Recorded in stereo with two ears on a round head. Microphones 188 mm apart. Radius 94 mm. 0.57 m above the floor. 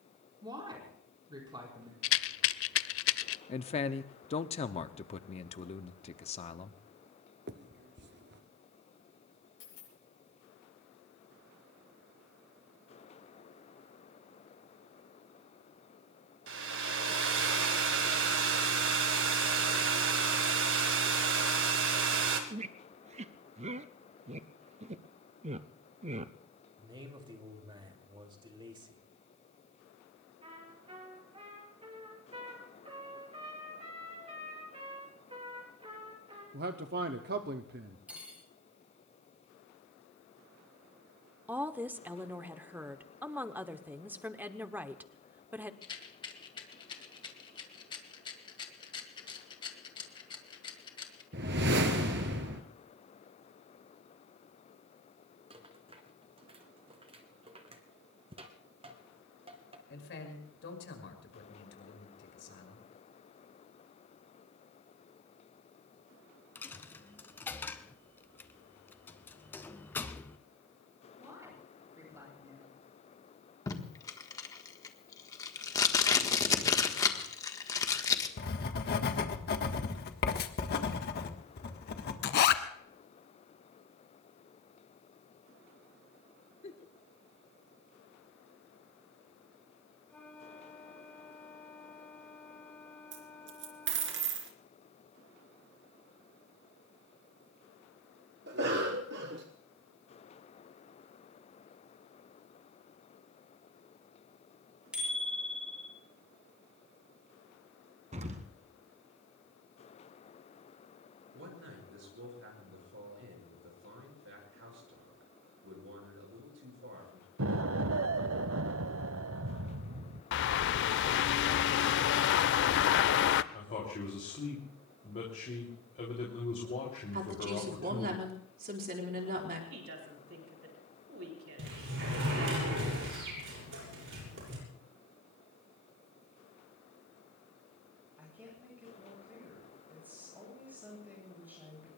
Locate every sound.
0.4 s a woman speaking: 20° right (ahead or behind), 5.5 m
2.0 s a rattle: 65° left (ahead or behind), 0.6 m
3.5 s a man speaking: 30° left (ahead or behind), 0.7 m
7.5 s a finger snap: 55° right (ahead or behind), 0.8 m
9.6 s a dropped coin: 70° left (ahead or behind), 8 m
16.5 s a hair dryer: 65° right (ahead or behind), 2 m
22.5 s a squeak: 30° right (ahead or behind), 0.6 m
26.8 s a man speaking: 25° right (ahead or behind), 2.5 m
30.4 s a trumpet: 30° right (ahead or behind), 5 m
36.5 s a man speaking: 50° right (ahead or behind), 0.9 m
38.1 s cutlery clinking: 5° right (ahead or behind), 5.5 m
41.5 s a woman speaking: 10° right (ahead or behind), 1.1 m
45.8 s a rattle: 25° left (ahead or behind), 2 m
51.3 s a whoosh: 55° right (ahead or behind), 1.8 m
55.5 s a rattle: 30° right (ahead or behind), 1.7 m
59.9 s a man speaking: 55° left (ahead or behind), 5 m
66.5 s a dropped coin: 10° left (ahead or behind), 0.9 m
71.2 s a woman speaking: 15° right (ahead or behind), 9 m
73.7 s tape being pulled: 15° left (ahead or behind), 1.4 m
78.4 s writing: 50° left (ahead or behind), 1.6 m
82.2 s a zipper: 50° left (ahead or behind), 1.3 m
86.6 s a giggle: 30° left (ahead or behind), 1.8 m
90.1 s a flute: 5° left (ahead or behind), 6 m
93.1 s a dropped coin: 60° right (ahead or behind), 3 m
98.5 s a cough: 55° right (ahead or behind), 1.3 m
104.9 s a bicycle bell: 5° right (ahead or behind), 8 m
108.1 s an explosion: 35° right (ahead or behind), 1.5 m
111.3 s a man speaking: 65° right (ahead or behind), 7 m
117.4 s an explosion: 70° right (ahead or behind), 0.7 m
120.3 s a bird: 55° left (ahead or behind), 0.6 m
123.5 s a man speaking: 35° left (ahead or behind), 3 m
127.1 s a woman speaking: 45° right (ahead or behind), 4.5 m
129.7 s a woman speaking: 70° right (ahead or behind), 4.5 m
131.6 s a sliding door: 60° right (ahead or behind), 7.5 m
138.2 s a woman speaking: 10° right (ahead or behind), 9 m